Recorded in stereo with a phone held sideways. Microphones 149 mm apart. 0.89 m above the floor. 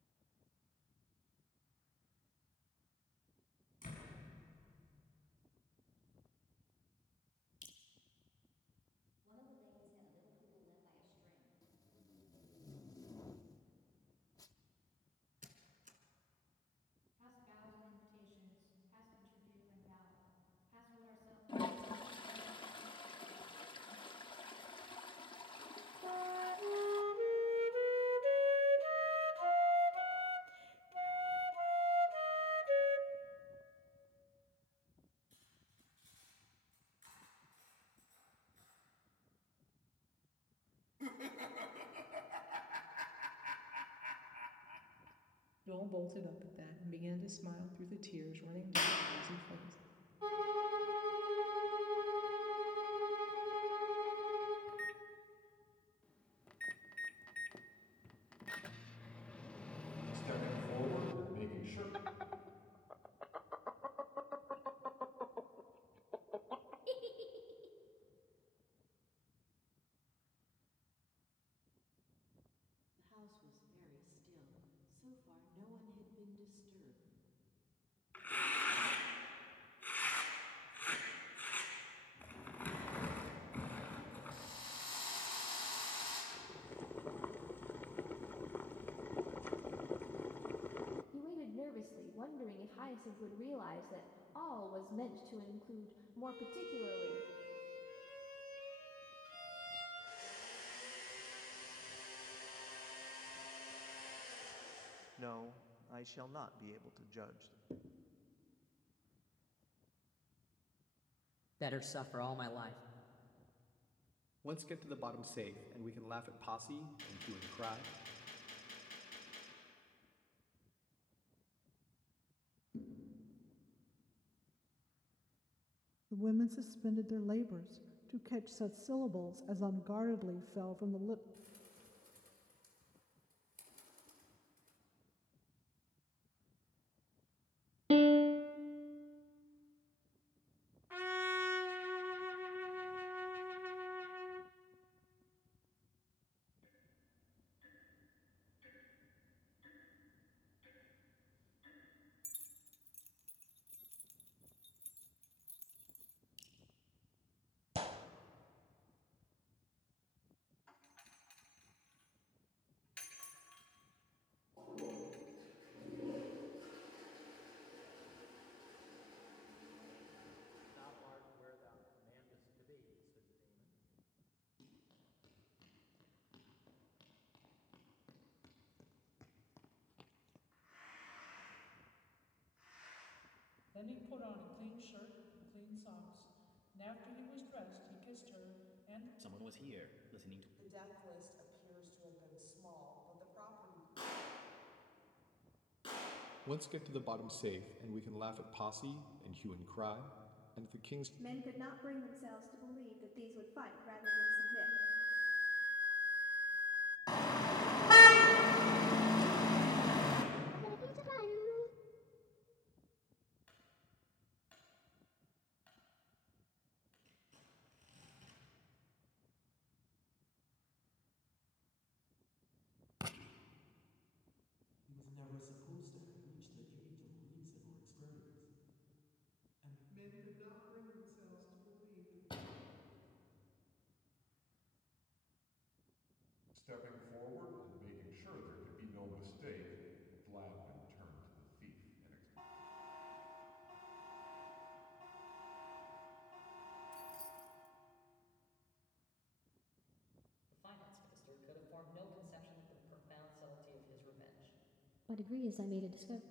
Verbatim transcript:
Past vows and invitations, past and tribute when vowed, past what ourselves. Joel bolted up at that and began to smile through the tears running down his rosy face. Stepping forward and making sure. The house was very still. So far, no one had been disturbed. He waited nervously, wondering if Hyacinth would realize that all was meant to include, more particularly, No, I shall not be able to judge them. Better suffer all my life. Let's get to the bottom safe, and we can laugh at Posse and Hue and Cry. The women suspended their labors to catch such syllables as unguardedly fell from the lip. Then he put on a clean shirt and clean socks, and after he was dressed, he kissed her, and someone was here, listening to... The death list appears to have been small, but the property... Let's get to the bottom safe, and we can laugh at Posse and Hue and Cry, and at the king's... Men could not bring themselves to believe that these would fight rather than submit. Supposed to have reached the age of reason or experience. And men could not bring themselves to believe that... Stepping forward and making sure there could be no mistake, Vladimir turned to the thief and explained. The finance minister could have formed no conception of the profound subtlety of his revenge. By degrees, I made a discovery.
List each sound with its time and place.
3.8 s a door slam: 65° left (ahead or behind), 7 m
7.6 s dripping: 55° left (ahead or behind), 2.5 m
9.2 s a woman speaking: 70° right (ahead or behind), 9.5 m
11.6 s tape being pulled: 25° left (ahead or behind), 0.7 m
15.4 s a squeak: 60° right (ahead or behind), 1.9 m
17.2 s a woman speaking: 50° right (ahead or behind), 8.5 m
21.5 s a toilet flushing: 35° left (ahead or behind), 1.0 m
26.0 s a flute: 40° right (ahead or behind), 0.6 m
35.3 s cutlery clinking: 55° right (ahead or behind), 9 m
41.0 s laughter: 60° right (ahead or behind), 2 m
45.7 s a woman speaking: 60° right (ahead or behind), 1.4 m
48.8 s a clap: 55° left (ahead or behind), 1.2 m
50.2 s a violin: 30° right (ahead or behind), 3 m
54.7 s a microwave: 5° left (ahead or behind), 0.6 m
60.1 s a man speaking: 60° left (ahead or behind), 5.5 m
61.9 s laughter: 5° right (ahead or behind), 0.9 m
66.9 s a giggle: 50° right (ahead or behind), 1.5 m
73.0 s a woman speaking: 50° right (ahead or behind), 2.5 m
78.1 s tearing paper: 10° left (ahead or behind), 3 m
84.3 s a drill: 35° left (ahead or behind), 5.5 m
86.3 s boiling: 15° left (ahead or behind), 0.6 m
91.1 s a woman speaking: 25° left (ahead or behind), 1.3 m
96.2 s a violin: 80° right, 7.5 m
100.0 s a blender: 85° left, 6 m
105.2 s a man speaking: 25° right (ahead or behind), 0.7 m
107.7 s a thud: 40° right (ahead or behind), 0.7 m
111.6 s a man speaking: 20° left (ahead or behind), 0.9 m
114.4 s a man speaking: 10° right (ahead or behind), 1.1 m
117.0 s a gunshot: 70° left (ahead or behind), 4.5 m
122.7 s a thud: 90° left, 4.5 m
126.1 s a woman speaking: 20° right (ahead or behind), 0.5 m
131.3 s a bird: 70° right (ahead or behind), 3.5 m
137.9 s a piano: 45° right (ahead or behind), 0.5 m
140.9 s a trumpet: 15° right (ahead or behind), 0.7 m
146.6 s ticking: 40° left (ahead or behind), 9 m
152.2 s keys jangling: 40° right (ahead or behind), 0.7 m
156.4 s dripping: 20° right (ahead or behind), 1.3 m
157.8 s a gunshot: 40° right (ahead or behind), 0.8 m
160.7 s a doorbell: 5° left (ahead or behind), 3.5 m
164.6 s a toilet flushing: 30° right (ahead or behind), 8.5 m
170.8 s a man speaking: 20° left (ahead or behind), 3.5 m
174.6 s running footsteps: 30° left (ahead or behind), 8.5 m; by 180.4 s 5° right (ahead or behind), 1.0 m
180.5 s tearing paper: 5° right (ahead or behind), 9.5 m
183.7 s a woman speaking: 45° left (ahead or behind), 5 m
189.2 s a man speaking: 50° right (ahead or behind), 1.4 m
190.6 s a woman speaking: 30° right (ahead or behind), 5 m
194.0 s a gunshot: 35° left (ahead or behind), 7.5 m
196.5 s a man speaking: 40° right (ahead or behind), 0.9 m
201.2 s a woman speaking: 20° right (ahead or behind), 1.9 m
204.0 s a flute: 10° right (ahead or behind), 0.7 m
207.1 s a car horn: 25° left (ahead or behind), 2.5 m
210.5 s singing: 20° left (ahead or behind), 0.5 m
213.5 s a clunk: 10° left (ahead or behind), 7.5 m
217.1 s crumpling: 55° right (ahead or behind), 5 m
223.0 s writing: 25° right (ahead or behind), 0.9 m
224.9 s a woman speaking: 40° left (ahead or behind), 5.5 m
229.9 s a woman speaking: 85° right, 9.5 m
232.3 s a door slam: 35° left (ahead or behind), 3 m
236.6 s a man speaking: 80° right, 5 m
242.4 s a buzzer: 50° right (ahead or behind), 5 m
246.9 s keys jangling: 5° left (ahead or behind), 1.5 m
250.5 s a man speaking: 60° left (ahead or behind), 4.5 m
255.1 s a woman speaking: 35° right (ahead or behind), 0.8 m